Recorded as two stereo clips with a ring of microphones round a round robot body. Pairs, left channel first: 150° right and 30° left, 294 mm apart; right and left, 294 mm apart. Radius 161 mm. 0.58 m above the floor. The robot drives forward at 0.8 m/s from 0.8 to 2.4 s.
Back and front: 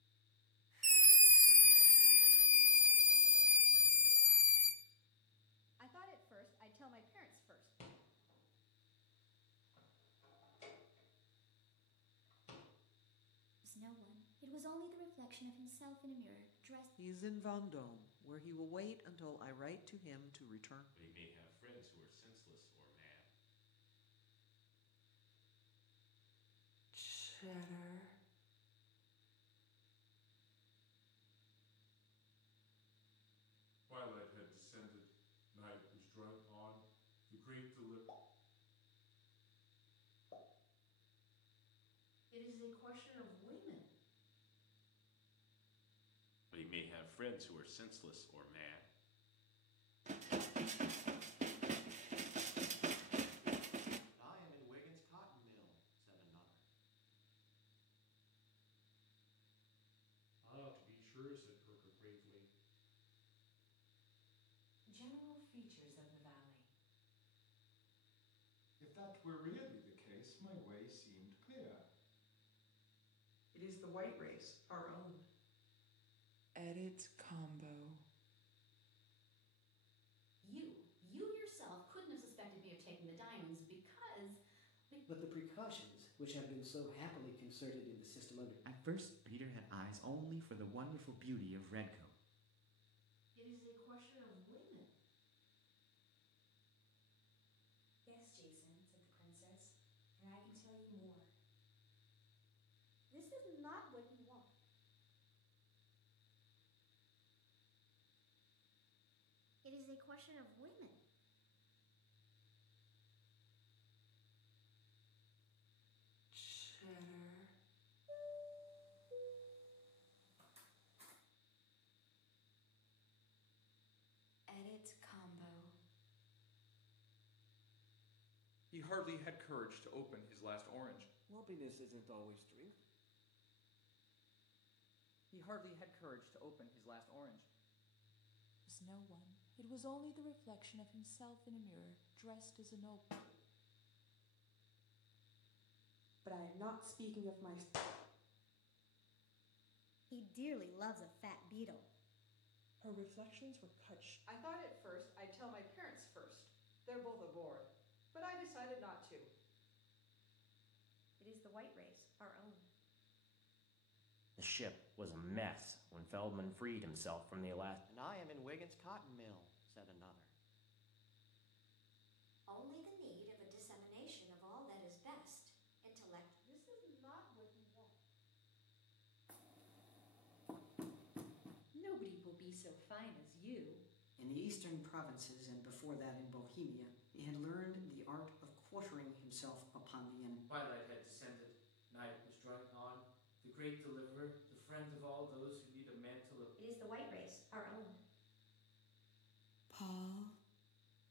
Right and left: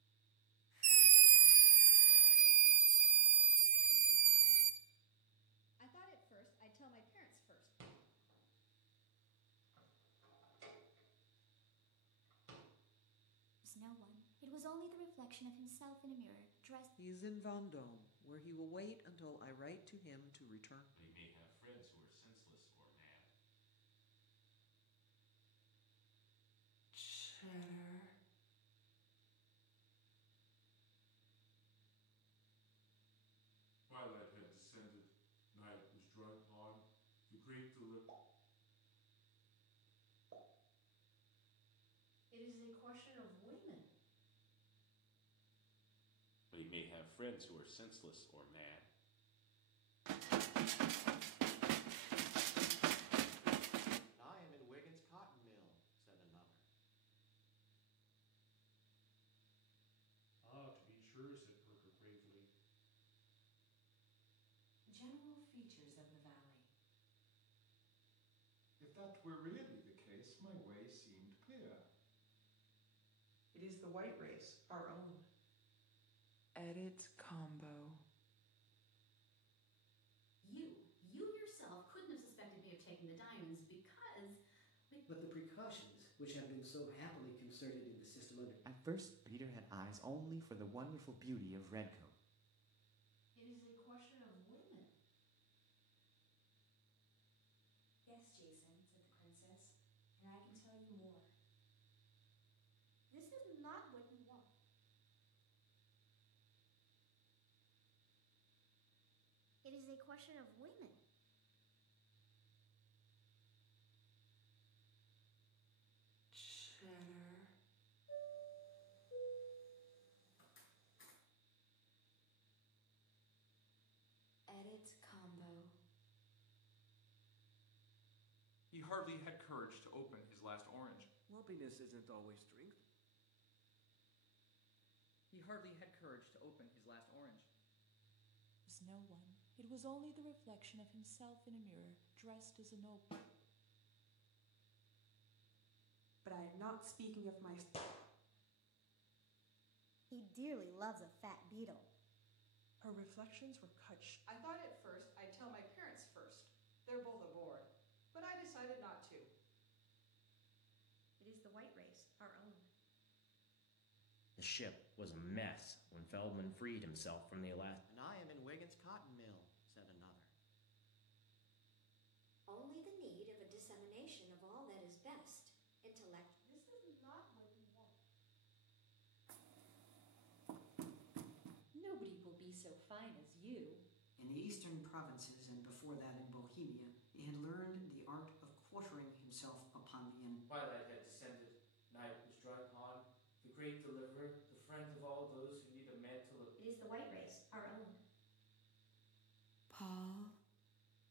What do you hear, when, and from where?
0.8 s a scream: 90° left, 1.1 m; by 4.7 s 145° left, 1.7 m
5.8 s a woman speaking: 50° right, 1.0 m
7.8 s a rattle: 140° left, 3 m
13.6 s a woman speaking: 75° left, 1.2 m
17.0 s a woman speaking: 125° right, 0.7 m
20.9 s a man speaking: 90° right, 2.5 m
26.9 s a woman speaking: 70° right, 1.7 m
33.9 s a man speaking: 55° right, 5.5 m
38.1 s a pop: 145° left, 2.5 m
42.3 s a woman speaking: 155° left, 4.5 m
46.5 s a man speaking: 160° right, 1.1 m
50.1 s dishes clattering: 95° left, 0.5 m
54.1 s a man speaking: straight ahead, 1.8 m
60.4 s a man speaking: 20° right, 4.5 m
64.9 s a woman speaking: 115° left, 4.5 m
68.8 s a man speaking: 150° left, 4 m
73.5 s a woman speaking: 160° left, 3 m
76.5 s a woman speaking: 10° right, 0.6 m
80.4 s a woman speaking: 40° right, 3 m
85.1 s a man speaking: 90° right, 1.4 m
88.7 s a man speaking: 15° left, 0.8 m
93.3 s a woman speaking: 20° right, 5 m
98.1 s a woman speaking: 55° right, 4 m
103.1 s a woman speaking: 110° left, 2.0 m
109.6 s a woman speaking: 60° left, 1.1 m
116.3 s a woman speaking: straight behind, 2 m
118.1 s a chime: 40° right, 3.5 m
124.5 s a woman speaking: 165° right, 1.6 m
128.7 s a man speaking: 95° right, 1.2 m
131.3 s a man speaking: 85° left, 1.0 m
135.3 s a man speaking: 80° right, 0.7 m
138.7 s a woman speaking: 145° left, 0.8 m
143.1 s a snare drum: 165° right, 1.1 m
146.2 s a woman speaking: 105° left, 1.4 m
147.7 s a gunshot: 165° right, 0.8 m
150.1 s a woman speaking: 165° left, 0.8 m
152.8 s a woman speaking: 95° left, 0.9 m
154.3 s a woman speaking: 115° left, 2.5 m
161.2 s a woman speaking: 110° left, 1.4 m
164.4 s a man speaking: 50° right, 0.7 m
167.9 s a man speaking: 65° right, 0.7 m
172.5 s a woman speaking: 25° left, 2 m
176.4 s a woman speaking: 120° left, 3.5 m
179.3 s knocking: 115° left, 0.8 m
181.7 s a woman speaking: 160° left, 1.7 m
184.2 s a man speaking: 110° right, 1.7 m
190.5 s a man speaking: 25° right, 3.5 m
196.6 s a woman speaking: 60° right, 5 m
199.7 s a woman speaking: 170° right, 0.8 m